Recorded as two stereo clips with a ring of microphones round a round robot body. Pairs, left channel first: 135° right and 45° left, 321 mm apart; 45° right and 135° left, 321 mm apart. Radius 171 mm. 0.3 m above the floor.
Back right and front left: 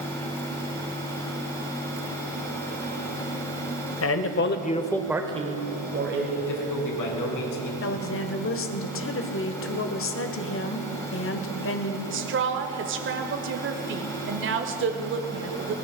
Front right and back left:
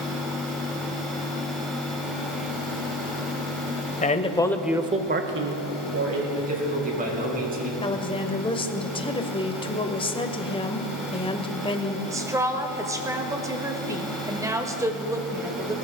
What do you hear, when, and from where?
4.0 s a man speaking: 105° right, 1.4 m; by 6.3 s 95° left, 2 m
6.4 s a man speaking: 160° right, 4.5 m
7.8 s a woman speaking: 110° right, 1.4 m
12.1 s a woman speaking: 60° left, 1.1 m